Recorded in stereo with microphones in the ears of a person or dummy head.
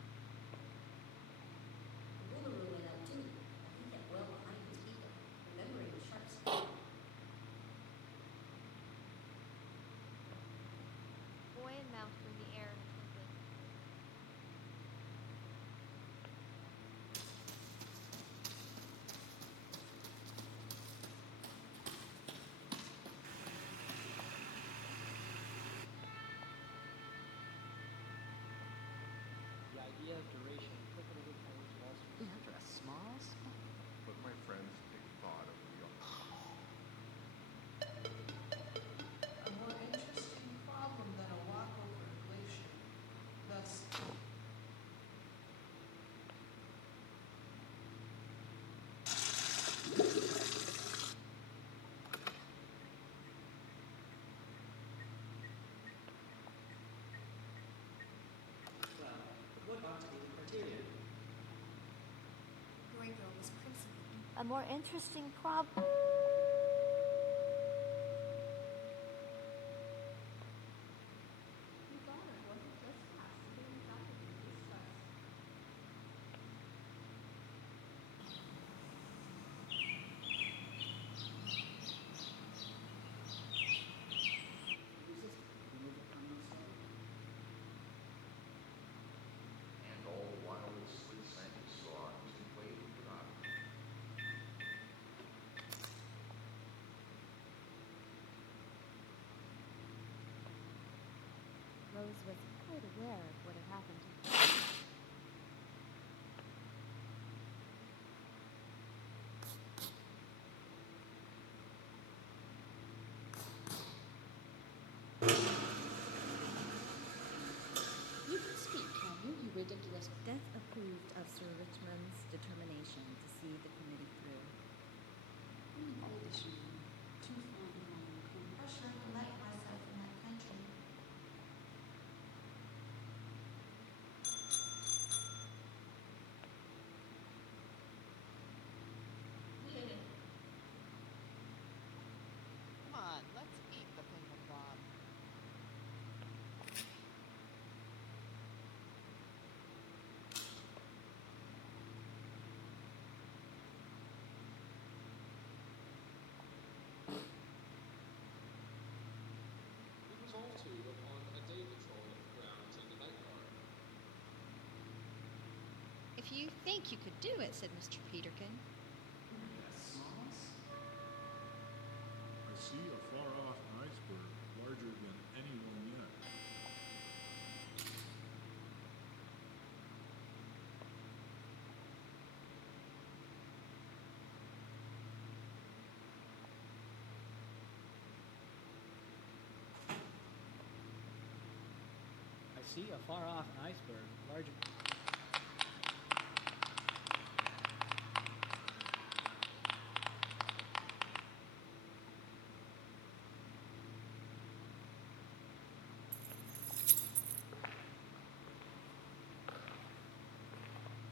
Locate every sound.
2.2 s a woman speaking: 80° left, 7.5 m
6.5 s knocking: 35° right (ahead or behind), 1.1 m
11.6 s a woman speaking: 5° left (ahead or behind), 1.1 m
17.1 s running footsteps: 55° right (ahead or behind), 4.5 m; by 24.2 s 10° right (ahead or behind), 3 m
23.2 s a running tap: 45° right (ahead or behind), 0.9 m
26.0 s a trumpet: 55° right (ahead or behind), 5 m
29.7 s a man speaking: 30° right (ahead or behind), 2 m
32.2 s a man speaking: 15° right (ahead or behind), 0.8 m
34.1 s a man speaking: 60° left (ahead or behind), 2 m
36.0 s a cough: 25° left (ahead or behind), 5.5 m
37.8 s a ringtone: 55° right (ahead or behind), 2.5 m
39.4 s a woman speaking: 80° left, 6.5 m
43.9 s a gunshot: centre (ahead or behind), 1.1 m
49.1 s a toilet flushing: 80° left, 0.6 m
52.0 s an alarm: 20° left (ahead or behind), 1.5 m
59.0 s a man speaking: 55° right (ahead or behind), 5.5 m
62.9 s a woman speaking: 70° left (ahead or behind), 3.5 m
64.4 s a woman speaking: 15° right (ahead or behind), 0.6 m
65.8 s a guitar: 25° left (ahead or behind), 1.5 m
71.9 s a woman speaking: 75° left (ahead or behind), 4 m
78.2 s a bird: 65° left (ahead or behind), 0.7 m
84.9 s a man speaking: 65° right (ahead or behind), 3.5 m
89.8 s a man speaking: 5° right (ahead or behind), 7.5 m
93.4 s a microwave: 10° right (ahead or behind), 3 m
95.7 s a finger snap: 20° right (ahead or behind), 2.0 m
101.9 s a woman speaking: 20° left (ahead or behind), 0.8 m
104.2 s a whoosh: 40° left (ahead or behind), 0.7 m
109.4 s writing: 70° right (ahead or behind), 1.6 m
113.3 s writing: 70° left (ahead or behind), 6.5 m
115.2 s a drill: 45° right (ahead or behind), 2.5 m
118.3 s a woman speaking: 25° right (ahead or behind), 4 m
120.2 s a woman speaking: 50° right (ahead or behind), 0.9 m
125.8 s a woman speaking: 75° left (ahead or behind), 4.5 m
128.6 s a woman speaking: 80° left, 9.5 m
134.2 s a bicycle bell: 60° left (ahead or behind), 2.5 m
139.6 s laughter: 35° left (ahead or behind), 8 m
142.8 s a woman speaking: 25° left (ahead or behind), 0.7 m
146.6 s chopping: 60° left (ahead or behind), 2.5 m
150.3 s a camera shutter: 60° left (ahead or behind), 6.5 m
157.1 s a snare drum: 10° left (ahead or behind), 0.5 m
160.1 s a man speaking: 30° right (ahead or behind), 5 m
166.2 s a woman speaking: 50° right (ahead or behind), 0.9 m
169.3 s a man speaking: 75° left (ahead or behind), 4.5 m
170.7 s a trumpet: 55° right (ahead or behind), 0.9 m
172.5 s a man speaking: 90° right, 1.8 m
176.2 s a buzzer: 10° left (ahead or behind), 4.5 m
177.8 s a camera shutter: 75° right (ahead or behind), 3.5 m
189.7 s a door slam: 45° right (ahead or behind), 0.9 m
192.6 s a man speaking: 10° left (ahead or behind), 1.5 m
194.6 s a clap: centre (ahead or behind), 1.7 m
206.1 s keys jangling: 45° right (ahead or behind), 0.7 m
207.5 s footsteps: 25° left (ahead or behind), 4 m; by 210.9 s 50° left (ahead or behind), 5.5 m